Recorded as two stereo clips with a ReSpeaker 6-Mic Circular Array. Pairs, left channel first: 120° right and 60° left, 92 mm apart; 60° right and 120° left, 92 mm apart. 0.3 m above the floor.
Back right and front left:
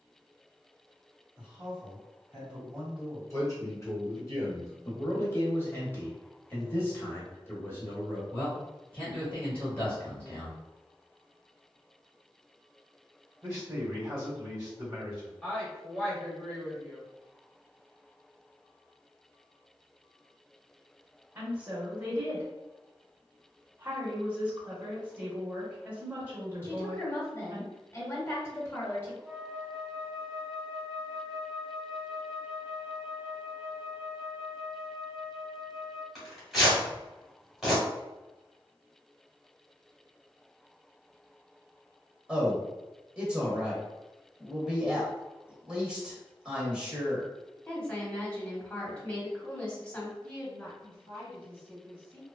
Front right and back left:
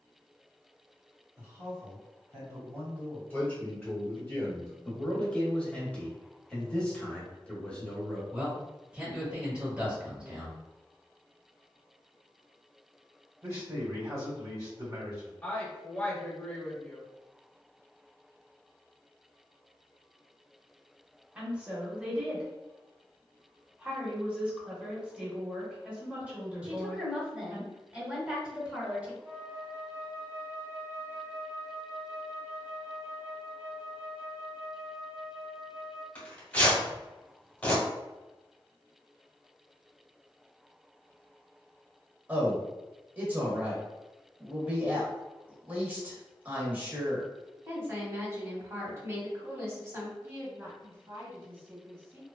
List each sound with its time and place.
1.4 s a man speaking: 140° left, 1.8 m
3.3 s a man speaking: 110° right, 1.7 m
4.8 s a man speaking: 120° right, 0.9 m
8.3 s a man speaking: straight behind, 1.6 m
13.4 s a man speaking: 105° left, 1.9 m
15.4 s a woman speaking: 50° right, 0.9 m
21.4 s a woman speaking: 70° left, 1.0 m
26.6 s a woman speaking: 170° right, 1.2 m
29.2 s a flute: 80° left, 1.6 m
36.1 s tearing paper: 20° right, 1.5 m
42.3 s a man speaking: 120° left, 0.9 m
47.6 s a woman speaking: 165° left, 1.7 m
50.2 s a woman speaking: 165° left, 2.0 m